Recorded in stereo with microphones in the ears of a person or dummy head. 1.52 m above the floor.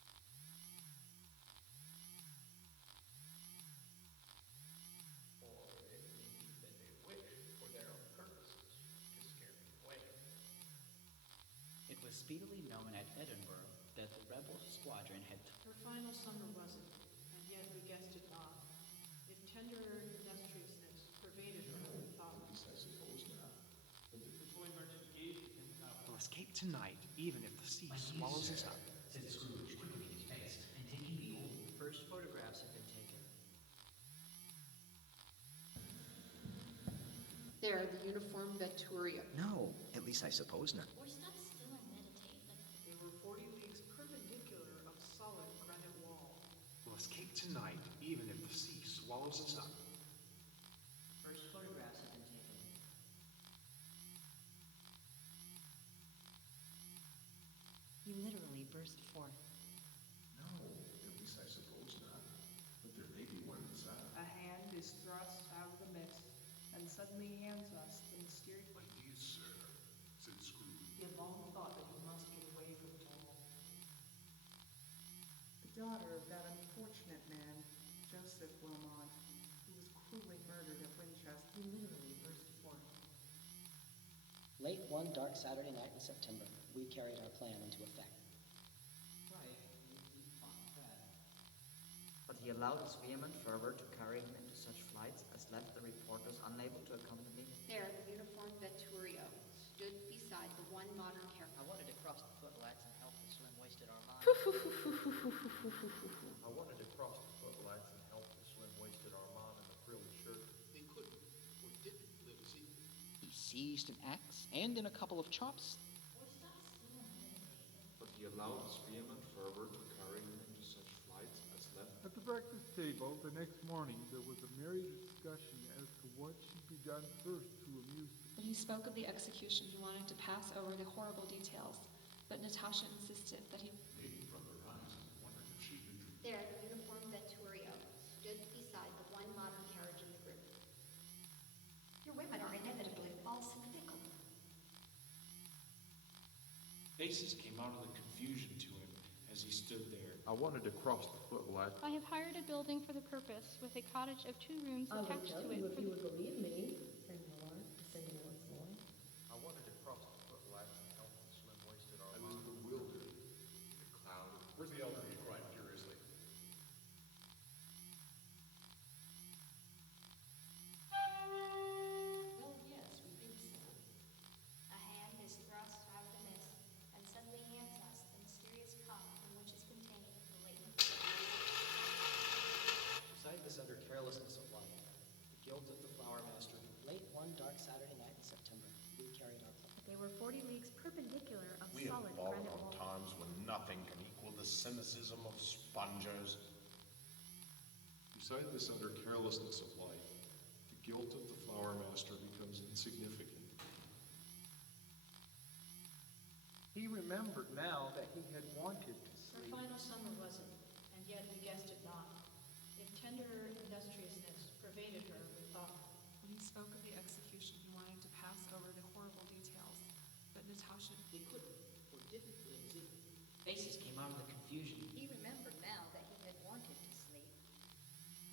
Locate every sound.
5.4 s a man speaking: 40° right (ahead or behind), 5.5 m
11.9 s a man speaking: 40° right (ahead or behind), 1.1 m
15.6 s a woman speaking: 55° right (ahead or behind), 3.5 m
21.6 s a man speaking: 25° right (ahead or behind), 7 m
24.4 s a woman speaking: 35° right (ahead or behind), 3.5 m
26.1 s a man speaking: 30° right (ahead or behind), 0.5 m
27.9 s a man speaking: 50° right (ahead or behind), 6.5 m
31.6 s a man speaking: 70° right (ahead or behind), 2.5 m
35.8 s tapping: 55° right (ahead or behind), 1.3 m
37.6 s a woman speaking: 20° right (ahead or behind), 1.4 m
39.3 s a man speaking: 65° right (ahead or behind), 0.7 m
41.0 s a woman speaking: 40° right (ahead or behind), 5.5 m
42.7 s a woman speaking: 65° right (ahead or behind), 3.5 m
46.9 s a man speaking: 40° right (ahead or behind), 2.5 m
51.1 s a man speaking: 75° right (ahead or behind), 2.5 m
58.0 s a woman speaking: 40° right (ahead or behind), 0.9 m
60.3 s a man speaking: 75° right (ahead or behind), 5.5 m
64.1 s a woman speaking: 65° left (ahead or behind), 1.6 m
68.7 s a man speaking: 70° right (ahead or behind), 3 m
71.0 s a woman speaking: 75° right (ahead or behind), 5.5 m
75.6 s a woman speaking: 15° right (ahead or behind), 2.5 m
81.5 s a woman speaking: 65° right (ahead or behind), 2.5 m
84.6 s a man speaking: 25° right (ahead or behind), 1.1 m
89.3 s a man speaking: 70° right (ahead or behind), 2.5 m
92.3 s a man speaking: 55° left (ahead or behind), 1.2 m
97.7 s a woman speaking: 40° right (ahead or behind), 2.5 m
101.6 s a man speaking: 40° right (ahead or behind), 1.5 m
104.2 s laughter: 35° left (ahead or behind), 0.6 m
106.4 s a man speaking: 45° left (ahead or behind), 1.5 m
110.7 s a man speaking: 35° right (ahead or behind), 3 m
113.2 s a man speaking: 35° left (ahead or behind), 0.5 m
116.1 s a woman speaking: 70° right (ahead or behind), 8 m
118.0 s a man speaking: 30° right (ahead or behind), 2 m
122.0 s a man speaking: 20° right (ahead or behind), 0.5 m
128.4 s a woman speaking: 25° right (ahead or behind), 1.1 m
133.8 s a man speaking: 65° right (ahead or behind), 4.5 m
136.2 s a woman speaking: 40° right (ahead or behind), 5 m
142.1 s a woman speaking: 60° right (ahead or behind), 3 m
147.0 s a man speaking: 40° right (ahead or behind), 2 m
150.3 s a man speaking: 50° left (ahead or behind), 0.5 m
151.8 s a woman speaking: 5° right (ahead or behind), 0.5 m
154.9 s a woman speaking: 10° right (ahead or behind), 1.7 m
159.3 s a man speaking: 25° right (ahead or behind), 2.5 m
162.1 s a man speaking: 70° right (ahead or behind), 4 m
164.6 s a man speaking: 60° right (ahead or behind), 6 m
170.9 s a flute: 25° right (ahead or behind), 1.7 m
172.3 s a woman speaking: 25° right (ahead or behind), 4 m
174.7 s a woman speaking: 60° right (ahead or behind), 4 m
180.8 s a blender: 75° left (ahead or behind), 0.8 m
183.1 s a man speaking: 75° right (ahead or behind), 3.5 m
186.8 s a man speaking: 65° right (ahead or behind), 1.2 m
189.8 s a woman speaking: 55° right (ahead or behind), 0.6 m
191.7 s a man speaking: 15° right (ahead or behind), 1.8 m
198.1 s a man speaking: 75° right (ahead or behind), 2 m
203.6 s a gunshot: 50° right (ahead or behind), 1.3 m
206.8 s a woman speaking: 20° right (ahead or behind), 1.2 m
209.3 s a woman speaking: 90° right, 4.5 m
216.2 s a woman speaking: 80° right, 1.6 m
221.1 s a man speaking: 30° right (ahead or behind), 2 m
223.4 s a man speaking: 55° right (ahead or behind), 4 m
224.9 s a woman speaking: 45° right (ahead or behind), 1.8 m